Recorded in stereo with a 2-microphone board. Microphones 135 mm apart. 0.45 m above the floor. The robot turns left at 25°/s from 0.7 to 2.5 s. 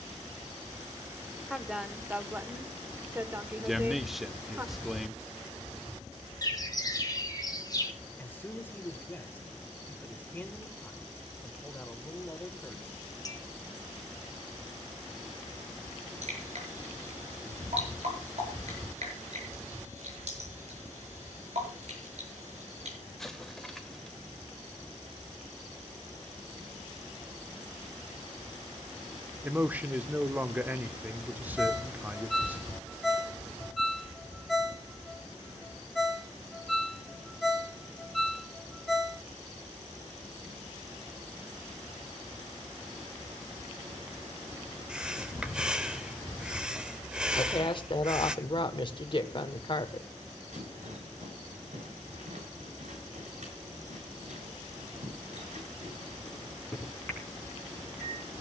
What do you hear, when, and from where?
1.5 s a woman speaking: centre (ahead or behind), 1.4 m; by 4.7 s 15° right (ahead or behind), 1.4 m
3.6 s a man speaking: centre (ahead or behind), 0.9 m
6.4 s a bird: 30° left (ahead or behind), 1.9 m
8.2 s a man speaking: 15° left (ahead or behind), 1.7 m
13.2 s a clink: 25° left (ahead or behind), 1.3 m
16.2 s dripping: 60° right (ahead or behind), 8 m
23.2 s an explosion: centre (ahead or behind), 1.8 m
29.4 s a man speaking: 15° right (ahead or behind), 0.8 m
31.6 s a ringtone: centre (ahead or behind), 1.6 m
44.9 s breathing: 5° right (ahead or behind), 1.3 m
47.4 s a woman speaking: 40° left (ahead or behind), 1.4 m
50.5 s a rattle: 70° right (ahead or behind), 8 m
56.3 s a microwave: 15° left (ahead or behind), 4.5 m